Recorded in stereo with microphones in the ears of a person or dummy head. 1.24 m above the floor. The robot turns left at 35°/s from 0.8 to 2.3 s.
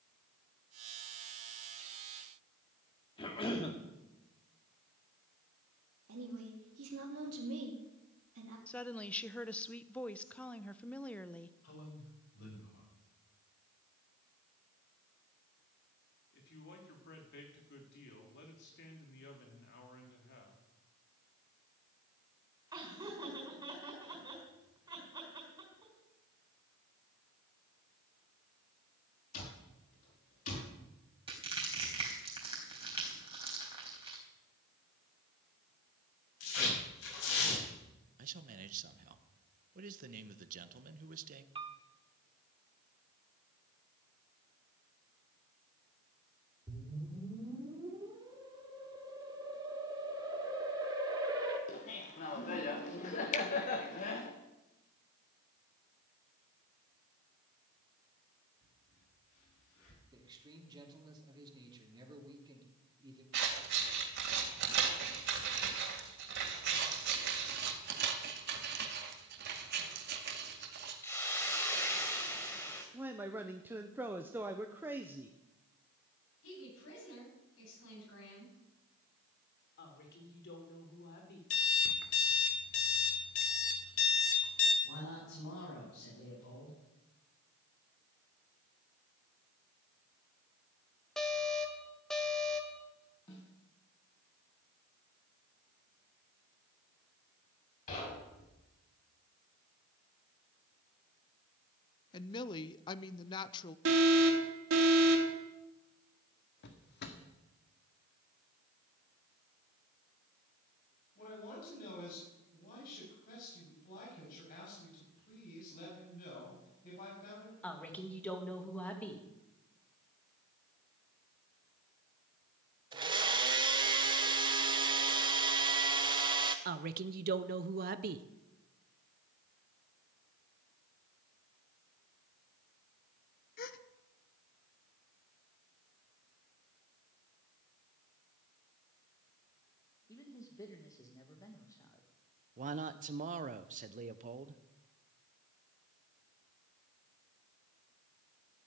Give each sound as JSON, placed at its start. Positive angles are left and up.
{"t": 3.2, "sound": "a cough", "side_deg": 30, "distance_m": 2.0}
{"t": 6.1, "sound": "a woman speaking", "side_deg": -80, "distance_m": 3.0}
{"t": 8.7, "sound": "a woman speaking", "side_deg": 10, "distance_m": 0.6}
{"t": 11.6, "sound": "a man speaking", "side_deg": 85, "distance_m": 6.5}
{"t": 16.3, "sound": "a man speaking", "side_deg": 60, "distance_m": 3.0}
{"t": 22.7, "sound": "laughter", "side_deg": -20, "distance_m": 5.5}
{"t": 29.3, "sound": "an alarm clock", "side_deg": 45, "distance_m": 7.5}
{"t": 31.3, "sound": "crushing", "side_deg": -25, "distance_m": 3.5}
{"t": 36.4, "sound": "tearing paper", "side_deg": 90, "distance_m": 7.5}
{"t": 38.2, "sound": "a man speaking", "side_deg": -45, "distance_m": 1.2}
{"t": 41.5, "sound": "a piano", "side_deg": -25, "distance_m": 0.9}
{"t": 46.7, "sound": "a whoosh", "side_deg": -20, "distance_m": 4.0}
{"t": 51.7, "sound": "laughter", "side_deg": 40, "distance_m": 1.4}
{"t": 53.3, "sound": "a finger snap", "side_deg": 40, "distance_m": 1.6}
{"t": 58.6, "sound": "a crack", "side_deg": 80, "distance_m": 7.0}
{"t": 60.1, "sound": "a man speaking", "side_deg": -25, "distance_m": 3.5}
{"t": 63.3, "sound": "scissors", "side_deg": -65, "distance_m": 3.0}
{"t": 66.7, "sound": "scissors", "side_deg": -55, "distance_m": 2.0}
{"t": 71.0, "sound": "a hiss", "side_deg": 15, "distance_m": 3.0}
{"t": 72.9, "sound": "a man speaking", "side_deg": -10, "distance_m": 0.8}
{"t": 76.4, "sound": "a woman speaking", "side_deg": 80, "distance_m": 10.0}
{"t": 79.8, "sound": "a woman speaking", "side_deg": 60, "distance_m": 3.5}
{"t": 81.5, "sound": "an alarm clock", "side_deg": 80, "distance_m": 2.5}
{"t": 84.8, "sound": "a man speaking", "side_deg": 85, "distance_m": 7.0}
{"t": 91.2, "sound": "an alarm", "side_deg": 0, "distance_m": 1.4}
{"t": 93.3, "sound": "a snare drum", "side_deg": 30, "distance_m": 5.0}
{"t": 97.9, "sound": "knocking", "side_deg": 40, "distance_m": 6.0}
{"t": 102.1, "sound": "a woman speaking", "side_deg": 25, "distance_m": 0.5}
{"t": 103.8, "sound": "an alarm", "side_deg": -75, "distance_m": 3.5}
{"t": 106.6, "sound": "a drawer", "side_deg": 60, "distance_m": 1.7}
{"t": 111.2, "sound": "a man speaking", "side_deg": 50, "distance_m": 6.5}
{"t": 117.6, "sound": "a woman speaking", "side_deg": 5, "distance_m": 2.0}
{"t": 122.9, "sound": "a blender", "side_deg": -25, "distance_m": 0.8}
{"t": 126.7, "sound": "a woman speaking", "side_deg": -45, "distance_m": 0.7}
{"t": 133.6, "sound": "a gasp", "side_deg": 50, "distance_m": 0.9}
{"t": 140.1, "sound": "a man speaking", "side_deg": 20, "distance_m": 1.4}
{"t": 142.6, "sound": "a man speaking", "side_deg": -40, "distance_m": 0.7}